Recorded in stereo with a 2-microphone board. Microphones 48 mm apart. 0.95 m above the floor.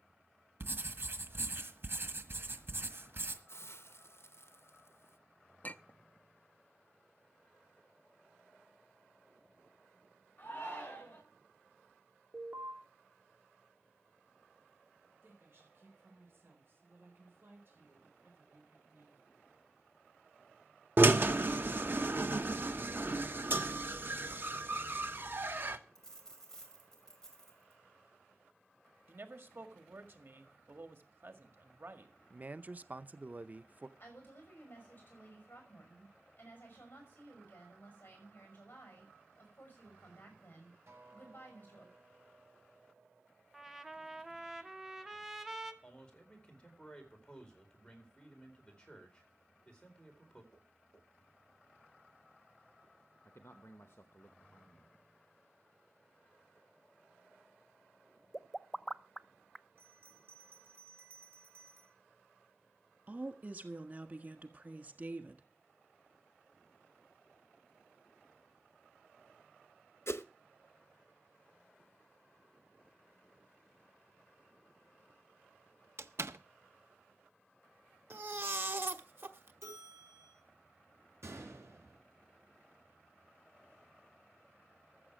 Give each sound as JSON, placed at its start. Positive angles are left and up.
{"t": 0.6, "sound": "writing", "side_deg": -55, "distance_m": 1.4}
{"t": 3.5, "sound": "a hiss", "side_deg": 60, "distance_m": 0.8}
{"t": 5.6, "sound": "a clink", "side_deg": 35, "distance_m": 0.5}
{"t": 10.4, "sound": "a shout", "side_deg": 40, "distance_m": 8.0}
{"t": 12.3, "sound": "an alarm", "side_deg": -45, "distance_m": 3.5}
{"t": 15.2, "sound": "a woman speaking", "side_deg": -55, "distance_m": 4.0}
{"t": 21.0, "sound": "a drill", "side_deg": -50, "distance_m": 1.0}
{"t": 25.9, "sound": "a dropped coin", "side_deg": 10, "distance_m": 2.5}
{"t": 29.1, "sound": "a man speaking", "side_deg": -55, "distance_m": 1.8}
{"t": 32.3, "sound": "a man speaking", "side_deg": -35, "distance_m": 0.6}
{"t": 34.0, "sound": "a woman speaking", "side_deg": 45, "distance_m": 5.5}
{"t": 40.9, "sound": "a guitar", "side_deg": -70, "distance_m": 5.0}
{"t": 43.5, "sound": "a trumpet", "side_deg": -5, "distance_m": 1.3}
{"t": 45.8, "sound": "a man speaking", "side_deg": 20, "distance_m": 4.0}
{"t": 50.5, "sound": "tapping", "side_deg": 20, "distance_m": 8.0}
{"t": 53.2, "sound": "a man speaking", "side_deg": 60, "distance_m": 0.8}
{"t": 58.3, "sound": "a pop", "side_deg": 0, "distance_m": 0.6}
{"t": 59.8, "sound": "a bell", "side_deg": -55, "distance_m": 1.6}
{"t": 63.1, "sound": "a woman speaking", "side_deg": -35, "distance_m": 1.4}
{"t": 70.1, "sound": "a whoosh", "side_deg": 65, "distance_m": 0.7}
{"t": 76.0, "sound": "a door slam", "side_deg": -65, "distance_m": 0.7}
{"t": 78.1, "sound": "a baby crying", "side_deg": -55, "distance_m": 1.2}
{"t": 79.6, "sound": "a bell", "side_deg": -90, "distance_m": 5.5}
{"t": 81.2, "sound": "a gunshot", "side_deg": -70, "distance_m": 4.0}